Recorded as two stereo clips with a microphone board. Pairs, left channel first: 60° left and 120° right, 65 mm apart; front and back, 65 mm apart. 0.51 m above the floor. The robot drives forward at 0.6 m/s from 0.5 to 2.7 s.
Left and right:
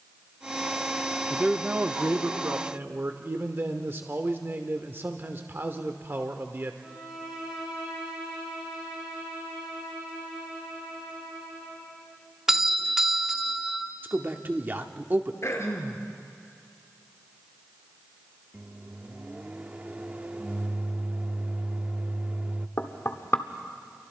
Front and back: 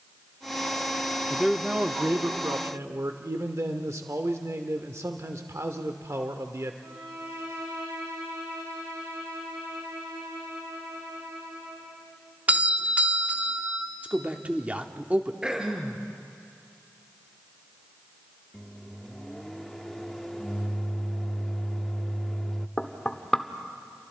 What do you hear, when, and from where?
1.3 s a man speaking: 80° right, 0.6 m; by 6.7 s 165° right, 1.0 m
6.8 s a violin: 160° left, 8 m
12.5 s a doorbell: 165° left, 1.1 m
14.0 s a man speaking: 135° right, 1.1 m
15.4 s throat clearing: 105° left, 3 m
18.5 s a microwave: 80° right, 0.6 m
22.8 s knocking: 70° left, 1.1 m